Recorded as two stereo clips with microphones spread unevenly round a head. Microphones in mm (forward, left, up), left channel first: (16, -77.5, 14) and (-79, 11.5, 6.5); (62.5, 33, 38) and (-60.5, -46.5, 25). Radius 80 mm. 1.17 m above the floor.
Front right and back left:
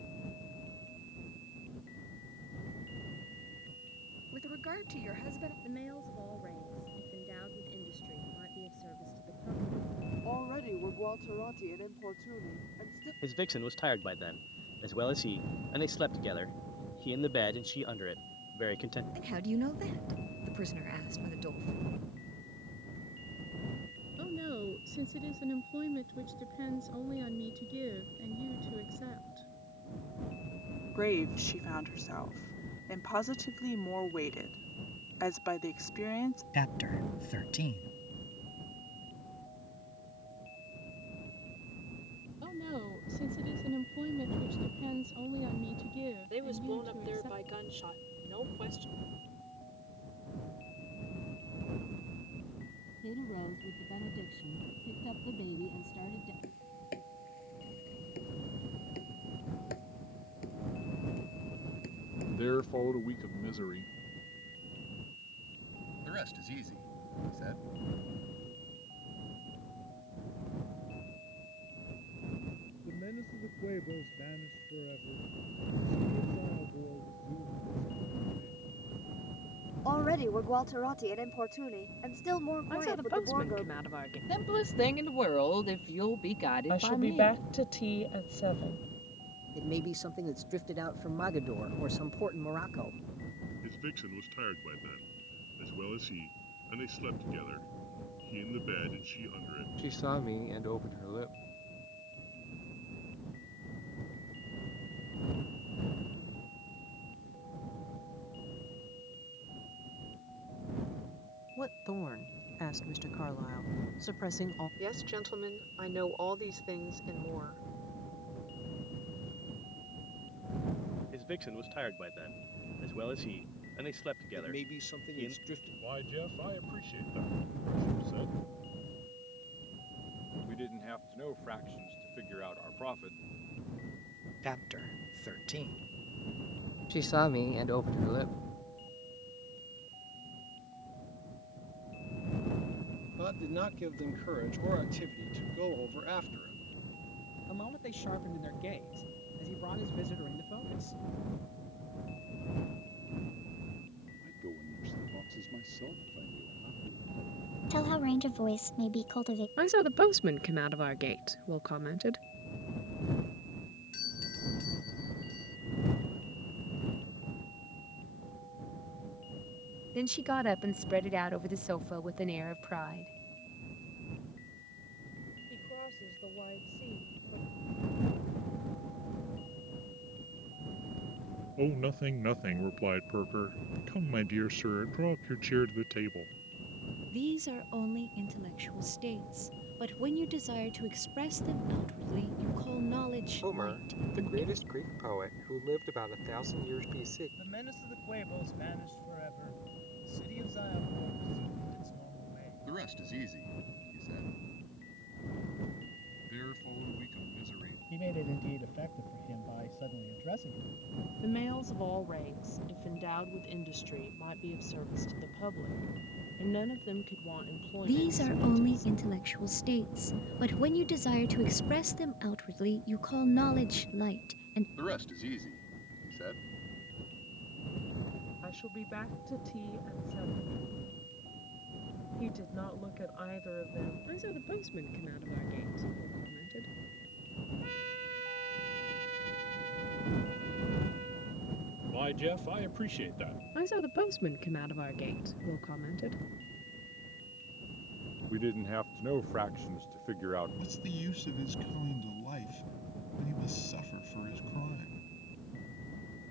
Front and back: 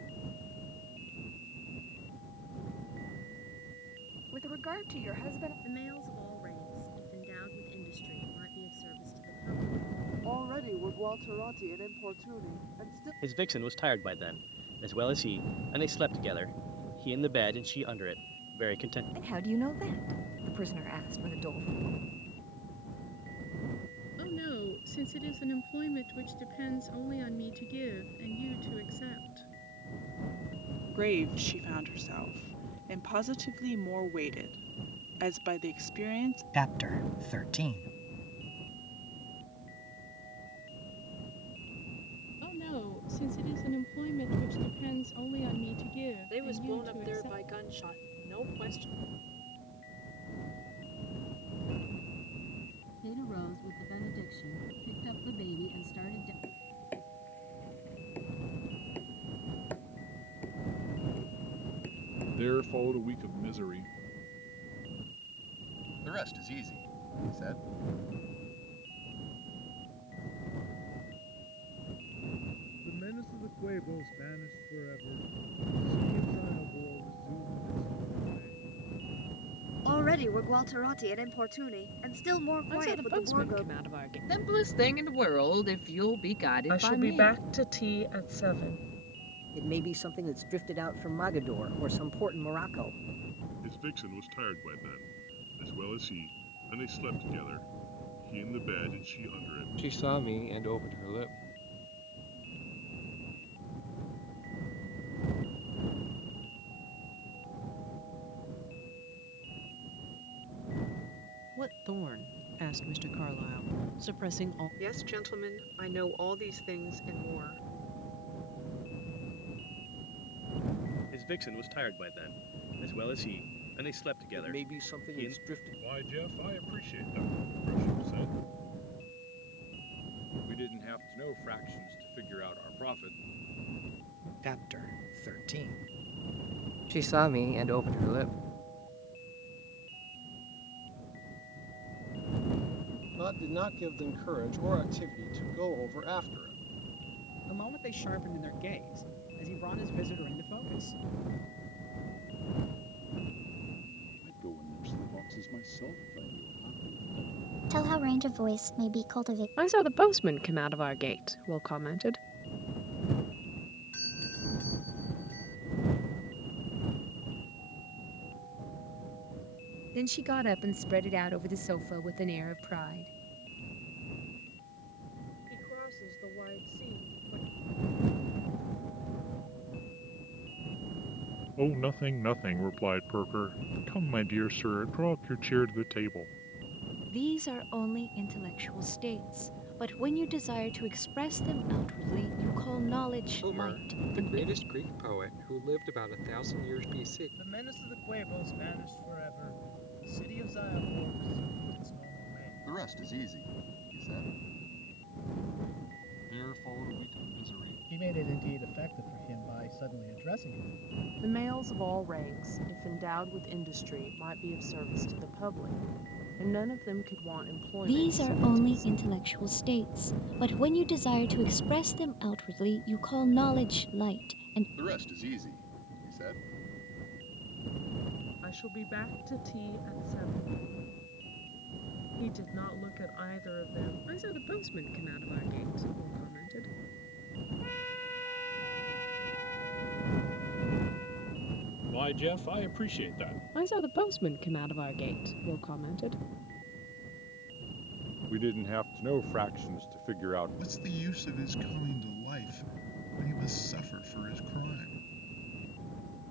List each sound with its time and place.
4.3 s a woman speaking: 135° left
5.6 s a woman speaking: 45° left
10.2 s a woman speaking: 85° right
13.2 s a man speaking: 100° right
19.1 s a woman speaking: 135° left
24.2 s a woman speaking: 65° left
30.9 s a woman speaking: 110° right
36.5 s a man speaking: 50° right
42.4 s a woman speaking: 75° left
46.3 s a woman speaking: 175° left
53.0 s a woman speaking: 15° left
56.4 s tapping: 45° right
62.4 s a man speaking: 100° right
66.0 s a man speaking: 120° left
72.8 s a man speaking: 10° left
79.8 s a woman speaking: 30° left
82.7 s a woman speaking: 120° right
84.3 s a woman speaking: 15° left
86.7 s a woman speaking: 15° left
89.5 s a man speaking: 165° left
93.6 s a man speaking: 160° left
99.8 s a man speaking: 5° left
111.6 s a woman speaking: 110° right
114.8 s a woman speaking: 165° right
121.1 s a man speaking: 55° left
124.3 s a man speaking: 70° right
125.8 s a man speaking: 170° right
130.5 s a man speaking: 45° left
134.4 s a man speaking: 140° right
136.9 s a man speaking: 95° right
143.2 s a man speaking: 150° left
147.5 s a man speaking: straight ahead
154.2 s a man speaking: 85° left
157.7 s a woman speaking: 85° right
159.6 s a woman speaking: 120° left
163.9 s a doorbell: 45° right
169.9 s a woman speaking: 140° right
175.5 s a woman speaking: 10° left
181.6 s a man speaking: 115° left
187.1 s a woman speaking: 115° left
193.4 s a man speaking: 155° right
197.4 s a man speaking: 5° left
202.7 s a man speaking: 100° left
206.3 s a man speaking: 25° right
207.9 s a man speaking: 5° left
211.2 s a woman speaking: 80° right
217.8 s a woman speaking: 25° right
224.8 s a man speaking: 125° right
228.4 s a woman speaking: 45° left
234.1 s a woman speaking: 10° left
237.6 s a trumpet: 100° left
241.9 s a man speaking: 85° left
243.6 s a woman speaking: 20° right
248.3 s a man speaking: 175° left
250.6 s a man speaking: 10° left